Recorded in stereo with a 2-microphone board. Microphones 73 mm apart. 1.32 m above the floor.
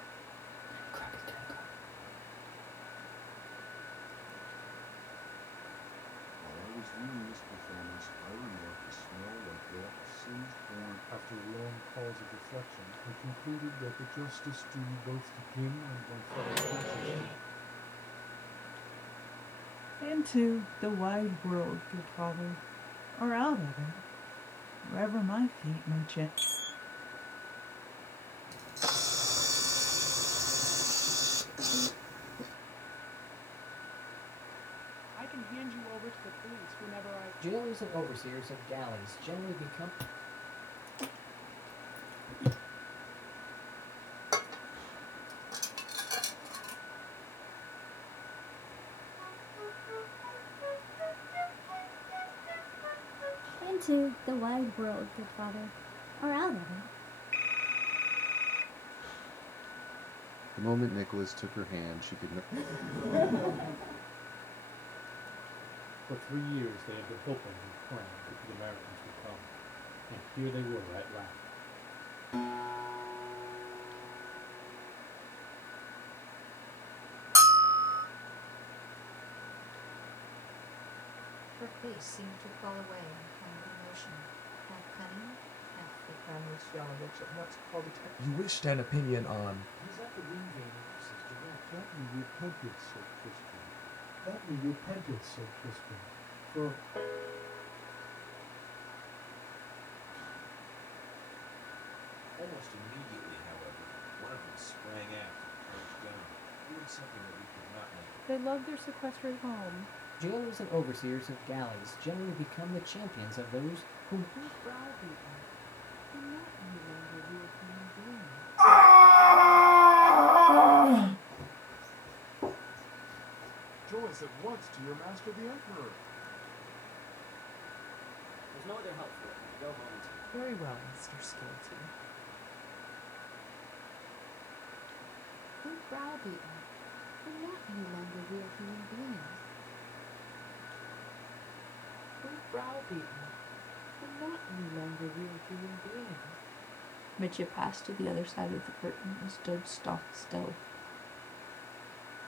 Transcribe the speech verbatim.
Viewing this performance, I remarked a smell like raw singed corn. After a long pause of reflection, I concluded that the justice due both to him and my fellow creatures, and to the wide world, good Father, are out of it, wherever my feet may chance. Hand you over to the police whenever I... Jailers and overseers of galleys generally become... Into the wide world, good Father, or out of it. The moment Nicholas took her hand, she could not... For three years they had been hoping and praying that the Americans would come, and here they were at last. Her face seemed to fall away in kind emotion, half cunning, half the Cranmer's young looks at once called attention. You wished an opinion on... He's at the Wingate, Sister Red. That we repented, said Tristram. That we repented, said Tristram, for... Almost immediately, however, one of them sprang aft and crouched down, doing something that we could not make. They loved their sequestered home. Jailers and overseers of galleys generally become the champions of those whom we browbeaten and not any longer European dreams. Ah! Join us at once to your master, the Emperor. There's no other help for it. Go home. Very well, Mister Skeleton. We're browbeaten. We're not any longer real human beings. We're browbeaten. We're not any longer real human beings. Mitchell passed to the other side of the curtain and stood stock still.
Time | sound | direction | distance
0.7 | whispering | 70° right (ahead or behind) | 1.6 m
6.4 | a man speaking | 65° right (ahead or behind) | 1.2 m
11.1 | a man speaking | 65° right (ahead or behind) | 0.8 m
16.3 | a microwave | 5° left (ahead or behind) | 0.6 m
20.0 | a woman speaking | 15° left (ahead or behind) | 0.7 m
26.4 | a chime | 40° right (ahead or behind) | 0.7 m
28.5 | a camera shutter | 45° right (ahead or behind) | 0.6 m
35.2 | a woman speaking | 10° right (ahead or behind) | 0.5 m
37.4 | a man speaking | 75° right (ahead or behind) | 1.8 m
40.0 | chewing | 25° right (ahead or behind) | 0.7 m
44.3 | dishes clattering | 60° right (ahead or behind) | 0.9 m
49.2 | a flute | 30° right (ahead or behind) | 2 m
53.6 | a woman speaking | 60° right (ahead or behind) | 0.5 m
57.3 | a phone ringing | 25° left (ahead or behind) | 0.6 m
60.6 | a man speaking | 55° right (ahead or behind) | 0.5 m
62.5 | laughter | 40° right (ahead or behind) | 2.0 m
66.1 | a man speaking | 65° right (ahead or behind) | 0.8 m
72.3 | a guitar | 5° left (ahead or behind) | 1.3 m
77.3 | a bell | 40° right (ahead or behind) | 0.6 m
81.6 | a woman speaking | 60° right (ahead or behind) | 1.6 m
86.3 | a woman speaking | 45° right (ahead or behind) | 1.6 m
88.2 | a man speaking | 50° left (ahead or behind) | 0.6 m
89.8 | a man speaking | 75° right (ahead or behind) | 1.8 m
91.7 | a man speaking | 55° right (ahead or behind) | 0.5 m
94.2 | a man speaking | 70° right (ahead or behind) | 1.7 m
97.0 | a piano | 20° left (ahead or behind) | 1.0 m
102.4 | a man speaking | 70° right (ahead or behind) | 1.7 m
108.3 | a woman speaking | 25° right (ahead or behind) | 0.5 m
110.2 | a man speaking | 50° left (ahead or behind) | 0.9 m
114.3 | a woman speaking | 35° right (ahead or behind) | 0.9 m
118.6 | a scream | 45° right (ahead or behind) | 1.2 m
121.3 | running footsteps | 40° right (ahead or behind) | 1.8 m
123.9 | a man speaking | 45° right (ahead or behind) | 1.1 m
128.5 | a man speaking | 65° right (ahead or behind) | 1.2 m
130.3 | a woman speaking | 40° left (ahead or behind) | 0.6 m
135.6 | a woman speaking | 55° right (ahead or behind) | 0.7 m
142.2 | a woman speaking | 20° right (ahead or behind) | 1.0 m
147.2 | a woman speaking | 5° left (ahead or behind) | 0.9 m